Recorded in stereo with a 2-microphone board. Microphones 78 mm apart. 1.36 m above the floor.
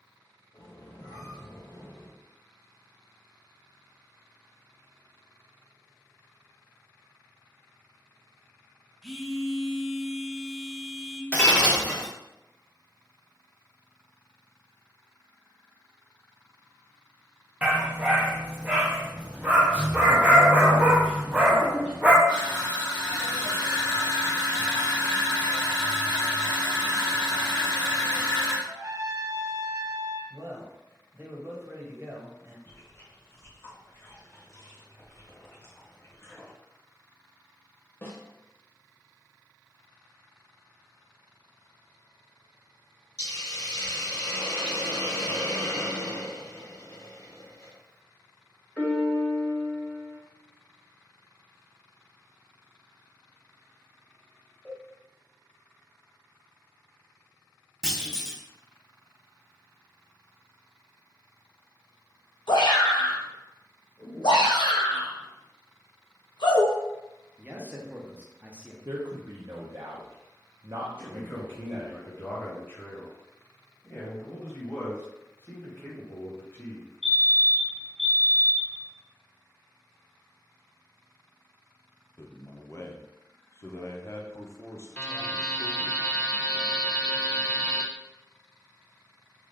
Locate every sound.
0.5 s a squeak: 55° left (ahead or behind), 1.9 m
9.0 s a phone buzzing: centre (ahead or behind), 0.7 m
11.3 s breaking glass: 20° left (ahead or behind), 1.0 m
17.6 s a dog barking: 15° right (ahead or behind), 0.8 m
22.3 s crushing: 75° left (ahead or behind), 1.9 m
28.7 s a trumpet: 45° right (ahead or behind), 0.5 m
30.3 s a man speaking: 30° right (ahead or behind), 1.2 m
32.7 s chewing: 40° left (ahead or behind), 1.6 m
38.0 s a snare drum: 25° left (ahead or behind), 0.9 m
43.2 s a hiss: 50° left (ahead or behind), 1.6 m
48.8 s a piano: 20° left (ahead or behind), 0.9 m
54.6 s a cowbell: 20° left (ahead or behind), 0.9 m
57.8 s a clunk: 5° left (ahead or behind), 1.0 m
62.5 s a shout: 75° left (ahead or behind), 1.1 m
67.4 s a man speaking: 20° right (ahead or behind), 0.8 m
68.8 s a man speaking: 55° right (ahead or behind), 0.6 m
71.0 s a man speaking: 30° left (ahead or behind), 1.4 m
77.0 s a fire alarm: 10° right (ahead or behind), 0.9 m
82.2 s a man speaking: 35° left (ahead or behind), 0.6 m
85.0 s a buzzer: 15° left (ahead or behind), 0.7 m